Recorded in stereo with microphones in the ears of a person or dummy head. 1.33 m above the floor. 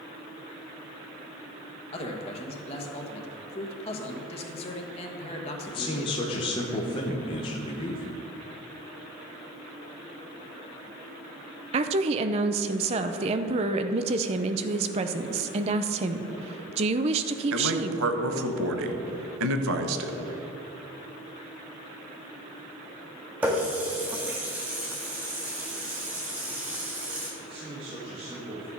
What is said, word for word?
Other impressions, less ultimate, proved puzzling, disconcerting, and paradoxical. It seems such a simple thing, answered the youth. After he announced himself, the emperor admitted him into his presence and asked him, "Do you wish to keep sheep?" "Am I partner for boarding?" and advised him.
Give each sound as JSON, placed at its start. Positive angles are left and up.
{"t": 1.9, "sound": "a man speaking", "side_deg": 35, "distance_m": 1.5}
{"t": 5.7, "sound": "a man speaking", "side_deg": 25, "distance_m": 1.3}
{"t": 11.7, "sound": "a woman speaking", "side_deg": -35, "distance_m": 0.5}
{"t": 17.5, "sound": "a man speaking", "side_deg": -75, "distance_m": 0.8}
{"t": 23.4, "sound": "a running tap", "side_deg": -10, "distance_m": 1.5}
{"t": 27.4, "sound": "a man speaking", "side_deg": -25, "distance_m": 1.7}